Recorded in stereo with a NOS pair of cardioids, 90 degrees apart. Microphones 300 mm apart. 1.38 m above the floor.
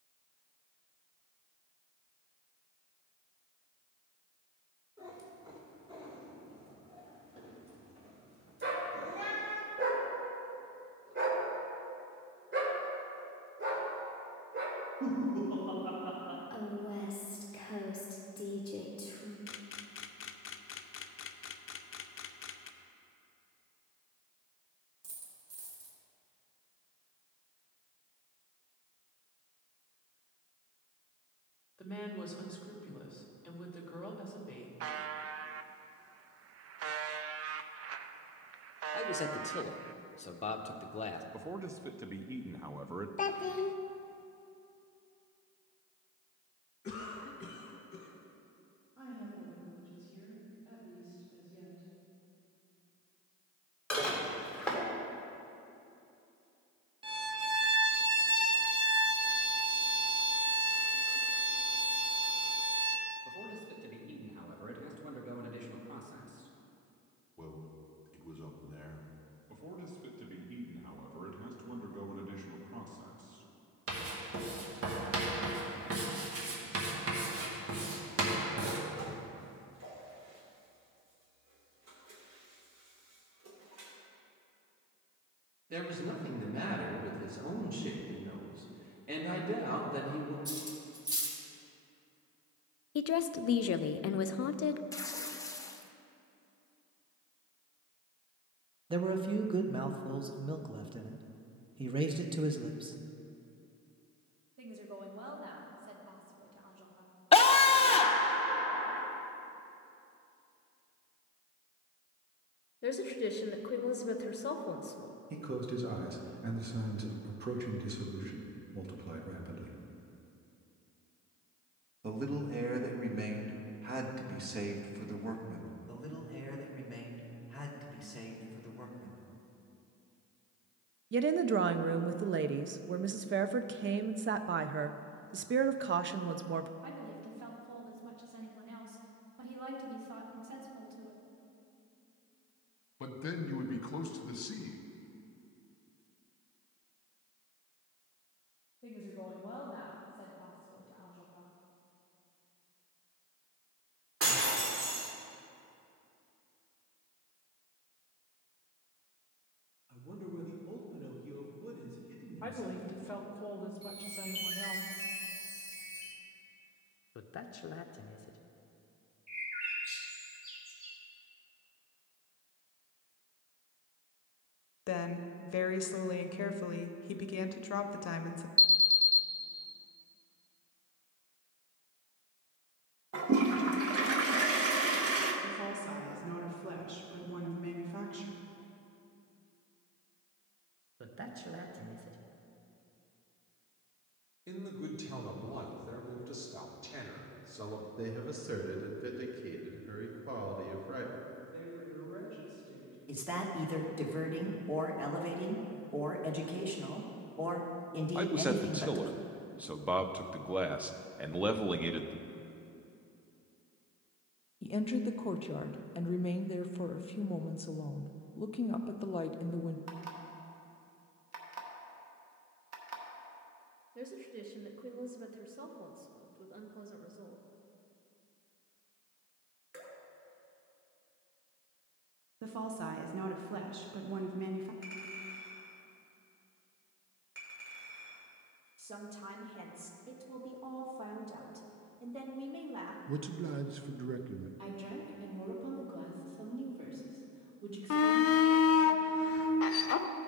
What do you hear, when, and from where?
5.0 s a cat meowing: 15° right, 2.5 m; by 9.6 s 25° right, 4.5 m
8.6 s a dog barking: 40° right, 2.5 m
15.0 s laughter: 55° right, 2.5 m
16.5 s a woman speaking: 15° left, 1.1 m
19.5 s a camera shutter: 45° left, 0.6 m
25.0 s a dropped coin: 55° right, 2 m
31.8 s a woman speaking: 5° left, 2 m
34.8 s a buzzer: 55° right, 0.6 m
38.9 s a man speaking: 25° left, 0.8 m
41.3 s a man speaking: 10° right, 0.6 m
43.2 s a child speaking: 25° left, 0.6 m
46.8 s a cough: 30° left, 1.6 m
49.0 s a woman speaking: 10° right, 3 m
53.9 s dishes clattering: 5° left, 2.5 m
57.0 s a violin: 15° right, 1.0 m
63.2 s a man speaking: 25° right, 1.8 m
67.4 s a man speaking: 5° right, 2 m
69.5 s a man speaking: 25° right, 1.9 m
73.9 s writing: 50° right, 1.9 m
79.0 s dishes clattering: 65° right, 2.5 m
85.7 s a woman speaking: 30° right, 2.5 m
90.5 s cutlery clinking: 15° right, 1.7 m
93.0 s a woman speaking: 55° left, 0.6 m
94.9 s tearing paper: 10° left, 0.6 m
98.9 s a man speaking: 15° right, 0.8 m
104.6 s a woman speaking: 55° right, 2 m
107.3 s a scream: 20° left, 0.9 m
112.8 s a woman speaking: 35° left, 0.9 m
115.3 s a man speaking: 35° right, 1.6 m
122.0 s a man speaking: 35° right, 1.5 m
125.9 s a man speaking: straight ahead, 2.5 m
131.1 s a woman speaking: 40° right, 0.6 m
136.8 s a woman speaking: 65° right, 2 m
143.0 s a man speaking: 50° left, 1.0 m
148.8 s a woman speaking: 15° left, 1.9 m
154.2 s breaking glass: 45° right, 2.5 m
159.9 s a man speaking: 35° right, 3 m
162.4 s a woman speaking: 10° left, 1.6 m
163.8 s a chime: 20° right, 2.5 m
167.2 s a man speaking: 55° left, 0.6 m
169.3 s a bird: 30° right, 2.5 m
174.9 s a woman speaking: 55° left, 0.8 m
178.6 s an alarm: 10° right, 0.8 m
183.1 s a toilet flushing: 55° right, 1.2 m
185.4 s a woman speaking: 55° right, 1.9 m
191.0 s a man speaking: 45° right, 1.2 m
194.5 s a man speaking: 10° right, 2 m
198.0 s a man speaking: 35° right, 1.4 m
201.5 s a woman speaking: 55° right, 3 m
203.1 s a woman speaking: 5° right, 1.5 m
208.2 s a man speaking: 5° right, 0.7 m
214.6 s a woman speaking: 20° left, 0.6 m
219.9 s an alarm clock: 65° right, 1.4 m
223.9 s a woman speaking: 30° right, 1.2 m
229.7 s dripping: 35° right, 2 m
232.4 s a woman speaking: 70° right, 0.8 m
234.8 s a clink: 40° right, 2.5 m
238.8 s a woman speaking: 20° right, 1.9 m
243.1 s a man speaking: 45° right, 0.7 m
244.6 s a woman speaking: 20° right, 2.5 m
247.9 s a shout: 50° left, 0.7 m